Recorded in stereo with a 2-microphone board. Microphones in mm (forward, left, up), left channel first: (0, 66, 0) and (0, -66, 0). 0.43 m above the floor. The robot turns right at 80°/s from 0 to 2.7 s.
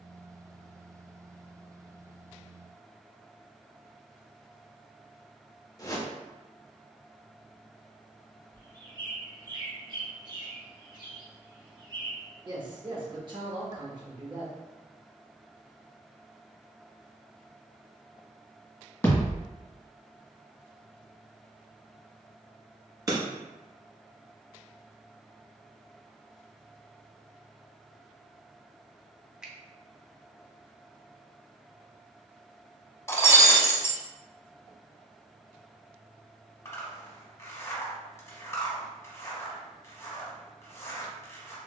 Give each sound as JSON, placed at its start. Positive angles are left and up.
{"t": 5.8, "sound": "a whoosh", "side_deg": 25, "distance_m": 0.5}
{"t": 8.5, "sound": "a bird", "side_deg": -35, "distance_m": 1.0}
{"t": 12.4, "sound": "a man speaking", "side_deg": -35, "distance_m": 1.1}
{"t": 19.0, "sound": "a thud", "side_deg": 15, "distance_m": 1.6}
{"t": 23.1, "sound": "breaking glass", "side_deg": -30, "distance_m": 1.5}
{"t": 29.4, "sound": "a finger snap", "side_deg": -5, "distance_m": 0.5}
{"t": 33.1, "sound": "breaking glass", "side_deg": 20, "distance_m": 0.6}
{"t": 36.6, "sound": "a zipper", "side_deg": 20, "distance_m": 1.0}